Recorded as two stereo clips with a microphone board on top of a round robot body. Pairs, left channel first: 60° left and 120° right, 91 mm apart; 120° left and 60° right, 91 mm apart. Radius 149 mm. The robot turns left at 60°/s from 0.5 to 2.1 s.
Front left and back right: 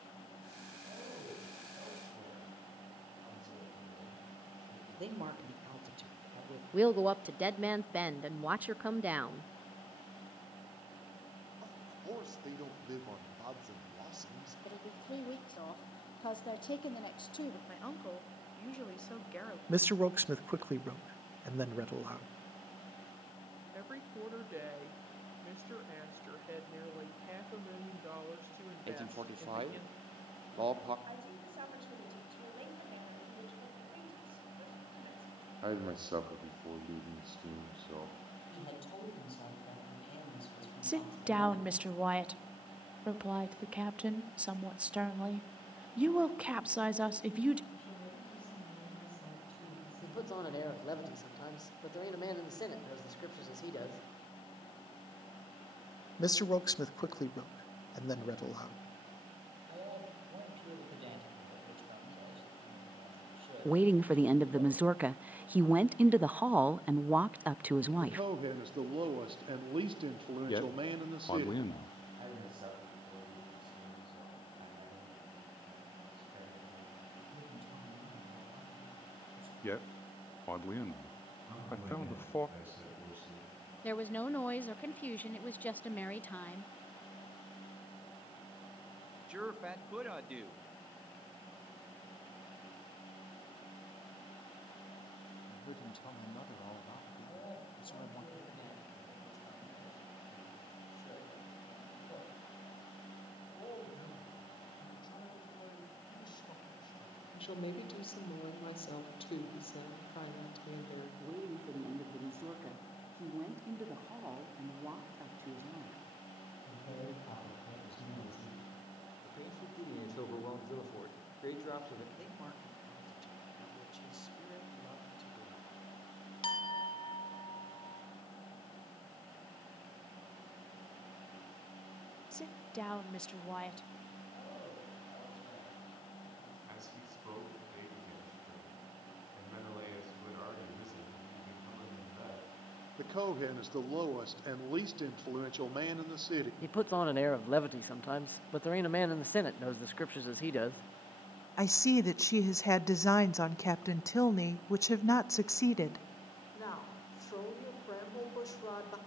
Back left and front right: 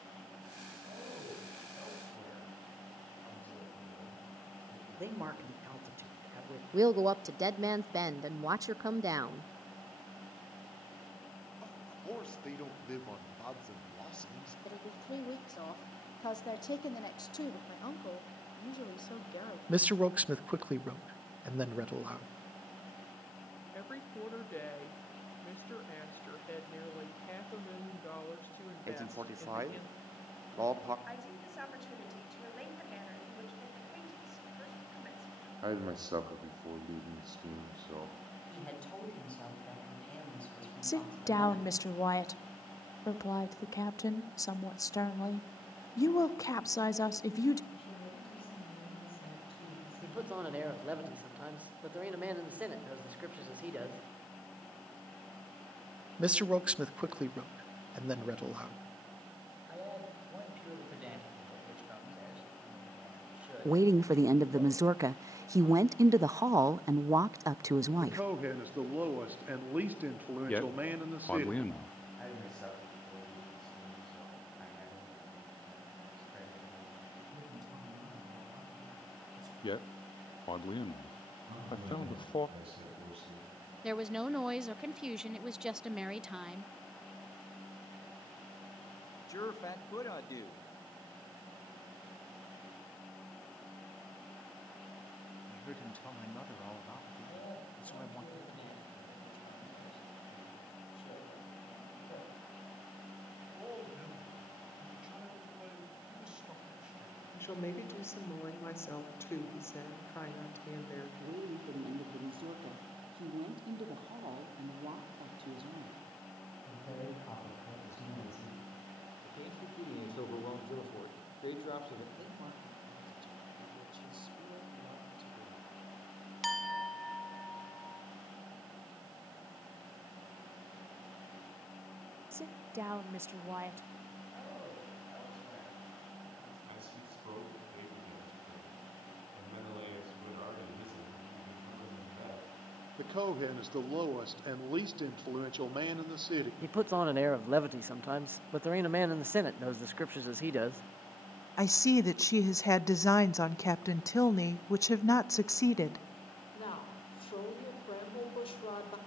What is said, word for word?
Wind marking altitude. We'll go up to Dead Man's Bend and watch her come down. Of course they don't live on buds and blossoms. It'll be three weeks off, because they're taking the next two with my uncle, usually so garrulous. Mister Rokesmith quickly wrote, and then read aloud. Every quarter day, Mister Astor had nearly half a million dollars to invest. eighteen forty-five, in the Law Park. I take this opportunity to relate the manner in which the acquaintance first commenced. I had my supper before leaving the steam, so... He had told himself that Anne's was... Sit down, Mister Wyatt, replied the captain, somewhat sternly. You will capsize us if you... D- he puts on an air of levity sometimes, but there ain't a man in the Senate knows the scriptures as he does. Mister Rokesmith quickly wrote, and then read aloud. Waiting for the end of the mazurka, he went into the hall and walked up to his wife. Cohen is the lowest and least influential yes. man in the city. We know. Yet, oddly enough, I found a fork. There was no noise or confusion. It was just a merry time. Sure, fat could I do? I heard him tell my mother all about it. That's what I wanted to do. I shall maybe do some mowing myself, too, he said, trying not to be embarrassed. Waiting for the end of the mazurka, he went into the hall and walked up to his wife. The very powerful is noisy. The painful giddiness overwhelmed Villefort. Great drops of it. Big market at which his spirit loved to dwell. Sit down, Mister Wyatt. As he spoke, they began to pray, and Menelaus, who had already risen, even trembling in bed. The Kohen is the lowest and least influential man in the city. He puts on an air of levity sometimes, but there ain't a man in the Senate knows the scriptures as he does. I see that she has had designs on Captain Tilney which have not succeeded. Now, throw your bramble bush rod behind.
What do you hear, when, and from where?
0.8 s a man speaking: 90° right, 6.5 m; by 5.5 s 165° right, 6.5 m
5.0 s a man speaking: 120° right, 2.5 m
6.7 s a woman speaking: 55° right, 0.6 m
11.6 s a man speaking: 160° right, 2 m
14.7 s a woman speaking: 85° left, 1.6 m
17.7 s a woman speaking: 140° left, 1.9 m
19.7 s a man speaking: 105° right, 0.7 m
23.7 s a woman speaking: 175° right, 1.5 m
28.9 s a man speaking: 110° right, 1.4 m
31.1 s a woman speaking: 145° right, 5 m
35.6 s a man speaking: 95° right, 1.7 m
38.5 s a man speaking: 45° left, 6 m
40.8 s a woman speaking: 165° left, 1.1 m
47.7 s a woman speaking: 140° left, 7.5 m
50.0 s a man speaking: 15° left, 2.5 m
56.2 s a man speaking: 15° left, 0.9 m
59.7 s a man speaking: 135° right, 5 m
63.6 s a woman speaking: 60° right, 0.6 m
68.0 s a man speaking: 130° right, 1.6 m
70.5 s a man speaking: 50° left, 0.9 m
72.2 s a man speaking: 150° right, 5.5 m
77.2 s a man speaking: 105° right, 6.5 m
79.6 s a man speaking: 120° left, 0.8 m
81.5 s a man speaking: 45° right, 9 m
83.8 s a woman speaking: 15° left, 0.7 m
89.3 s a man speaking: 165° left, 1.3 m
95.5 s a man speaking: 45° left, 1.3 m
97.2 s a man speaking: 115° left, 6 m
103.6 s a man speaking: 20° left, 5 m
107.3 s a woman speaking: 60° left, 3 m
111.2 s a woman speaking: 55° right, 2 m
116.7 s a woman speaking: 60° left, 4.5 m
119.2 s a man speaking: 105° left, 3.5 m
122.2 s a man speaking: 35° right, 3 m
126.4 s a clink: 30° left, 2 m
132.3 s a woman speaking: 15° right, 1.2 m
134.3 s a man speaking: 35° left, 6 m
136.7 s a man speaking: 70° right, 7.5 m
143.0 s a man speaking: 85° right, 1.5 m
146.6 s a man speaking: 5° right, 0.7 m
151.6 s a woman speaking: 95° left, 0.8 m
156.6 s a woman speaking: 110° left, 3.5 m